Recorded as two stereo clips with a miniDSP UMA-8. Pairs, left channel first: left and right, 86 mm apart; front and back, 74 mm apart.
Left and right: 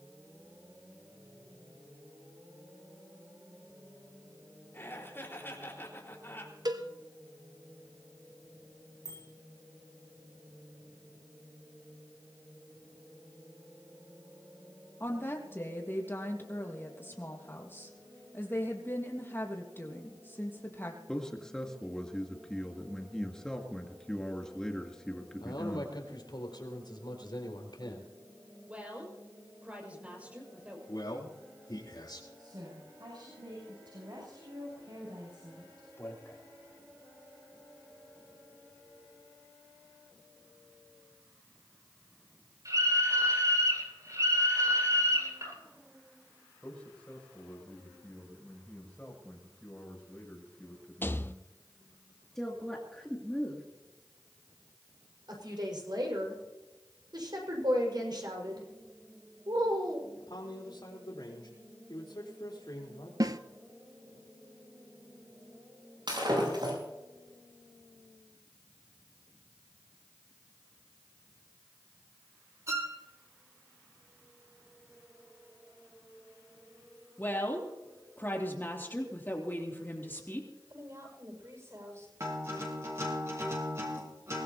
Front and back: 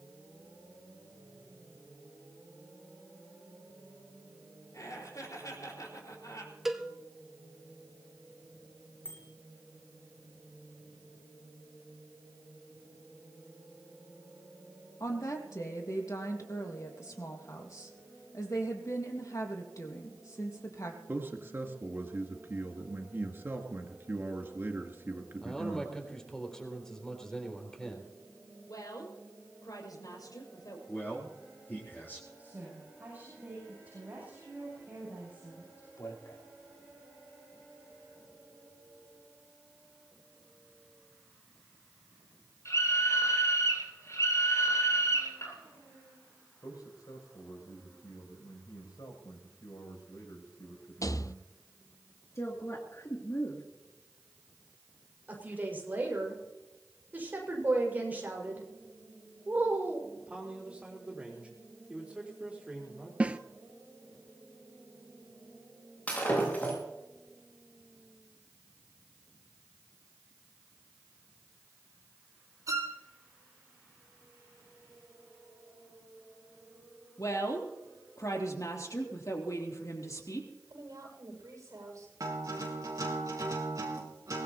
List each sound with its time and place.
4.7 s laughter: 30° left, 4.5 m
6.7 s a cowbell: 95° right, 1.2 m
9.1 s a bicycle bell: 55° right, 8 m
15.0 s a woman speaking: 30° left, 3 m
21.1 s a man speaking: 165° left, 2 m
25.4 s a man speaking: 80° left, 4 m
28.7 s a woman speaking: 15° right, 5.5 m
30.9 s a man speaking: 60° left, 4.5 m
32.4 s a woman speaking: 115° right, 7.5 m
36.0 s a man speaking: 30° left, 5 m
42.6 s a scream: 45° right, 9.5 m
46.6 s a man speaking: 15° left, 8 m
51.0 s a rattle: 30° left, 0.6 m
52.4 s a woman speaking: 10° left, 2.5 m
55.3 s a woman speaking: 115° right, 6 m
60.2 s a man speaking: 110° left, 4.5 m
63.2 s a snare drum: 110° right, 0.7 m
66.1 s breaking glass: 65° right, 7.5 m
72.7 s a violin: 140° right, 3 m
77.2 s a woman speaking: 30° left, 3.5 m
80.7 s a woman speaking: 140° right, 10 m
82.2 s a guitar: 145° right, 3.5 m